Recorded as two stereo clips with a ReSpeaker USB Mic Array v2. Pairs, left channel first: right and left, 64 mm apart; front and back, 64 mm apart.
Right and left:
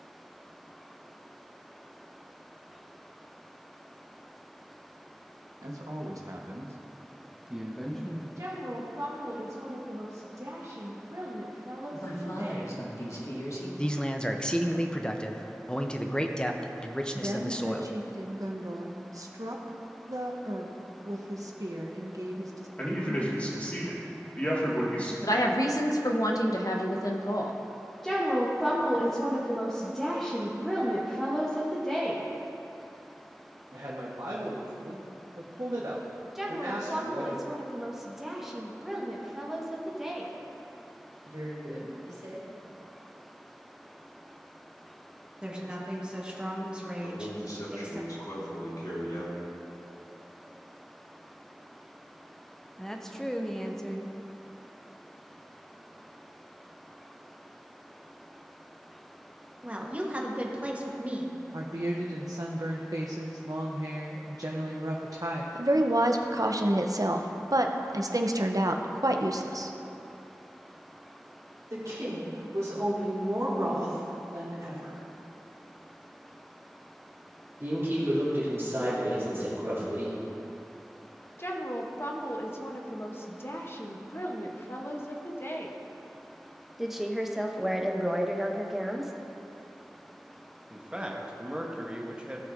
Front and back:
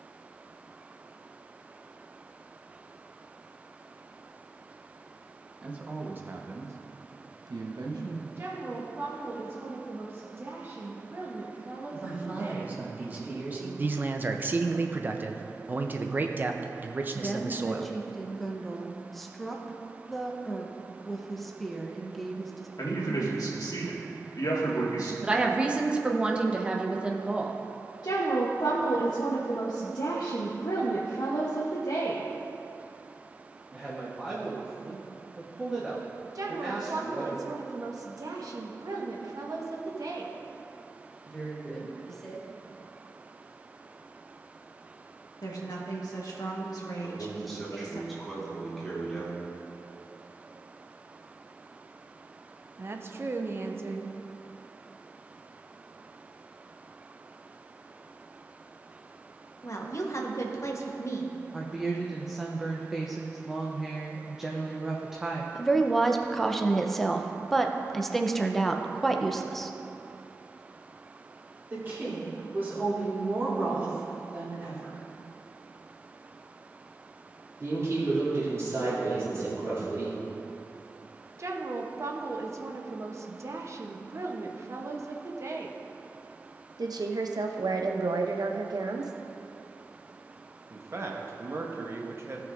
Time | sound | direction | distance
5.6 | a man speaking | 110° left | 1.3 m
8.4 | a woman speaking | 125° left | 1.4 m
11.9 | a man speaking | 120° right | 1.6 m
13.8 | a man speaking | 155° right | 0.6 m
17.1 | a woman speaking | 85° left | 0.9 m
22.8 | a man speaking | 20° right | 1.9 m
25.2 | a woman speaking | 110° right | 0.8 m
28.0 | a woman speaking | straight ahead | 0.9 m
33.7 | a man speaking | 100° left | 1.1 m
36.4 | a woman speaking | 175° left | 1.3 m
41.2 | a woman speaking | 80° left | 3 m
45.4 | a woman speaking | 20° left | 1.5 m
47.0 | a man speaking | 90° right | 2.5 m
52.8 | a woman speaking | 170° right | 0.6 m
59.6 | a woman speaking | 30° left | 1.0 m
61.5 | a woman speaking | 95° left | 0.7 m
65.5 | a woman speaking | 85° left | 0.7 m
71.7 | a woman speaking | 125° left | 3 m
77.6 | a woman speaking | 140° left | 2.5 m
81.4 | a woman speaking | 140° right | 0.9 m
86.8 | a woman speaking | straight behind | 0.6 m
90.7 | a man speaking | 160° left | 0.9 m